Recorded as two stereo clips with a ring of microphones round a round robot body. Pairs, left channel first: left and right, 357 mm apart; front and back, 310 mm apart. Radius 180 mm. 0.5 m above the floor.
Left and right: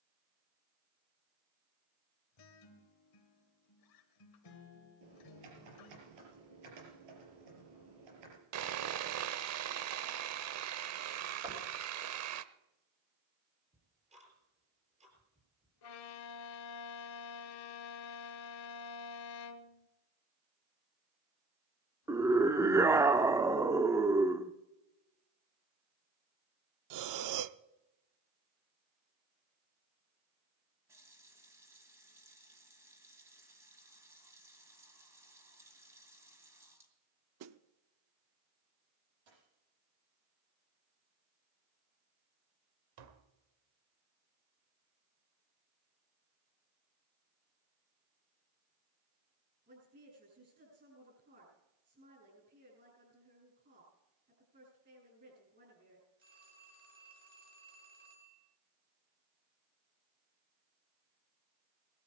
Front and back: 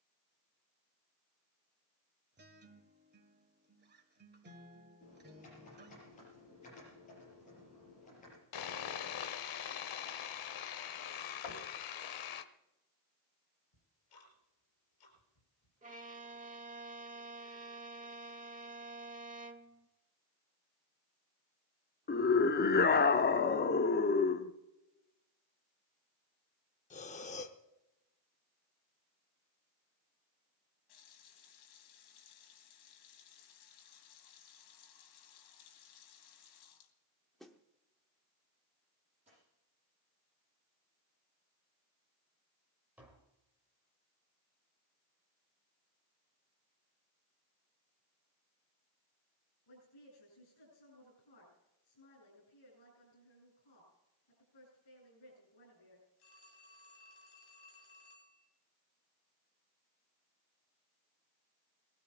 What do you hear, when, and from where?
2.4 s a guitar: 120° left, 1.6 m
5.0 s typing on a keyboard: 70° right, 5.5 m
8.5 s sawing: 40° right, 0.7 m
11.4 s knocking: 10° right, 3 m
13.7 s ticking: 15° right, 4.5 m
15.8 s a violin: 115° left, 1.2 m
22.1 s a scream: 15° right, 0.7 m
26.9 s breathing: 65° right, 0.6 m
30.9 s a running tap: 5° right, 2.5 m
37.4 s a snare drum: 90° right, 0.8 m
39.3 s a dropped coin: 105° right, 9.5 m
43.0 s tapping: 95° right, 1.8 m
49.7 s a woman speaking: 25° right, 8 m
56.2 s a phone ringing: 20° right, 6.5 m